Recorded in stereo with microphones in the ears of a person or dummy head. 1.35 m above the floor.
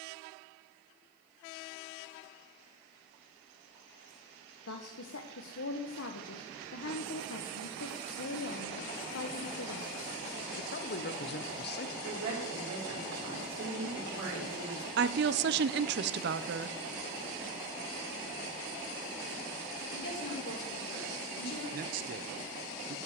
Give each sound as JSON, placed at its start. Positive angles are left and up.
{"t": 4.7, "sound": "a woman speaking", "side_deg": 75, "distance_m": 1.1}
{"t": 10.6, "sound": "a man speaking", "side_deg": 50, "distance_m": 0.7}
{"t": 12.0, "sound": "a woman speaking", "side_deg": -70, "distance_m": 4.5}
{"t": 15.0, "sound": "a woman speaking", "side_deg": -55, "distance_m": 0.6}
{"t": 19.9, "sound": "a woman speaking", "side_deg": 55, "distance_m": 4.0}
{"t": 21.7, "sound": "a man speaking", "side_deg": -50, "distance_m": 0.7}